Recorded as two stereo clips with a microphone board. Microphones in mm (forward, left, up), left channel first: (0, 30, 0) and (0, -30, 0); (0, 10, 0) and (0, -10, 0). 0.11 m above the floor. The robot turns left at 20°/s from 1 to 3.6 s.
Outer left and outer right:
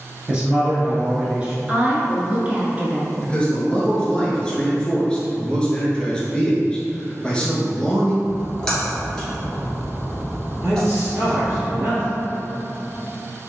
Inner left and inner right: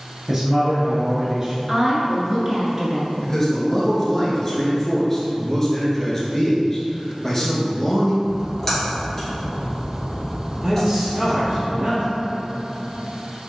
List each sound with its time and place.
0.3 s a man speaking: 15° right (ahead or behind), 1.3 m; by 1.6 s 20° right (ahead or behind), 1.3 m
1.7 s a woman speaking: 15° right (ahead or behind), 1.3 m; by 3.1 s 25° right (ahead or behind), 1.3 m
3.2 s a man speaking: 20° left (ahead or behind), 1.3 m; by 8.1 s 15° left (ahead or behind), 1.3 m
8.2 s a splash: 10° left (ahead or behind), 1.7 m
10.6 s a man speaking: 45° right (ahead or behind), 1.9 m